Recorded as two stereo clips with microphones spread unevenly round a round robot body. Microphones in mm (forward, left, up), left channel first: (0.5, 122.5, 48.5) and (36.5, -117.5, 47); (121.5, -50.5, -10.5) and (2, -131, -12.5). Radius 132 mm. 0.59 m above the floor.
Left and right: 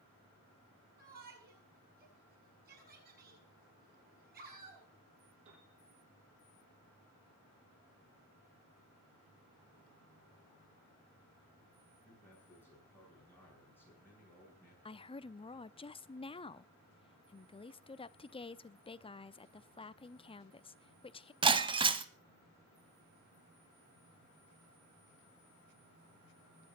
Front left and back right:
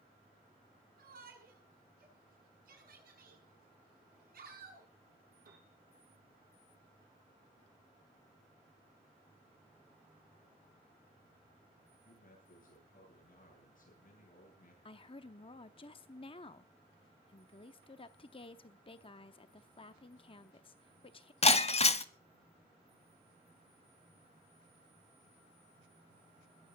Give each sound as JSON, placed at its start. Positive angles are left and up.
{"t": 1.0, "sound": "a shout", "azimuth_deg": -135, "distance_m": 7.5}
{"t": 5.5, "sound": "a piano", "azimuth_deg": -125, "distance_m": 7.5}
{"t": 12.0, "sound": "a man speaking", "azimuth_deg": 15, "distance_m": 9.0}
{"t": 14.8, "sound": "a woman speaking", "azimuth_deg": 45, "distance_m": 0.7}
{"t": 21.4, "sound": "breaking glass", "azimuth_deg": -10, "distance_m": 0.9}